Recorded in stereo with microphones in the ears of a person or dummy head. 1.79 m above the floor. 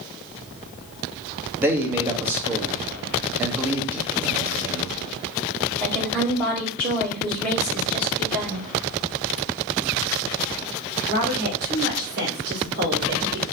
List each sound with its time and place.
1.6 s a man speaking: 10° right (ahead or behind), 1.2 m
5.8 s a woman speaking: 5° left (ahead or behind), 3 m
11.1 s a woman speaking: 50° right (ahead or behind), 1.5 m